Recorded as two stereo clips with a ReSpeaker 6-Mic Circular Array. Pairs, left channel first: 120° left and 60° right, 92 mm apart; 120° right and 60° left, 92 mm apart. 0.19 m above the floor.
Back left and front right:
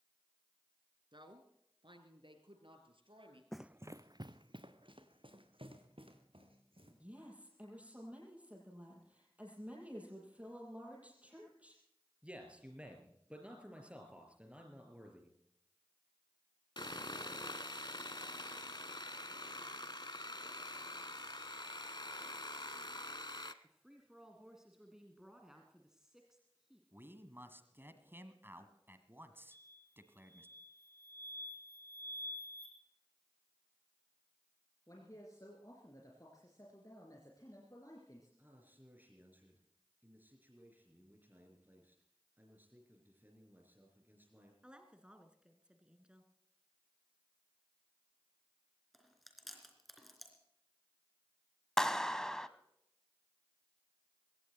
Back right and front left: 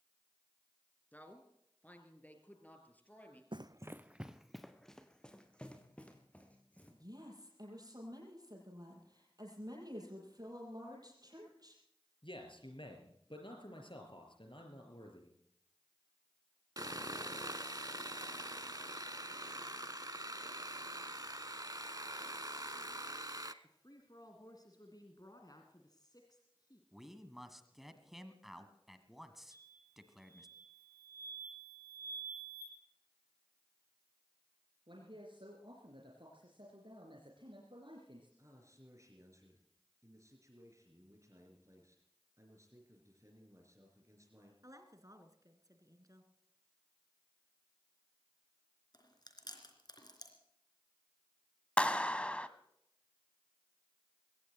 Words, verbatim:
So, finding they could not destroy me. Yes, ever so many, said the lad. As many as would fill a large church. Yes, you may, but not for myself, Austin. I'm not worthy. The free-for-all horses were being brought out for the sixth heat. We must get him out at once, declared Mister One hears so often that a fox has settled down as a tenant for life in... Ah, sir, she answered. In the situation in which I am placed, I must think of defending myself against my... A laugh is always good, said the angel.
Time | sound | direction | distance
1.1 | a woman speaking | 50° right | 2 m
3.5 | running footsteps | 35° left | 0.6 m
7.0 | a woman speaking | 15° left | 6.5 m
12.2 | a man speaking | 135° right | 4 m
16.8 | sawing | 100° left | 0.7 m
23.6 | a woman speaking | 145° right | 1.8 m
26.9 | a man speaking | 25° right | 1.6 m
29.5 | an explosion | 175° right | 6 m
34.9 | a man speaking | 75° left | 3 m
38.4 | a man speaking | 5° left | 3.5 m
44.6 | a woman speaking | 15° left | 2 m
48.9 | chewing | 150° right | 3 m
51.8 | a clap | 170° right | 0.8 m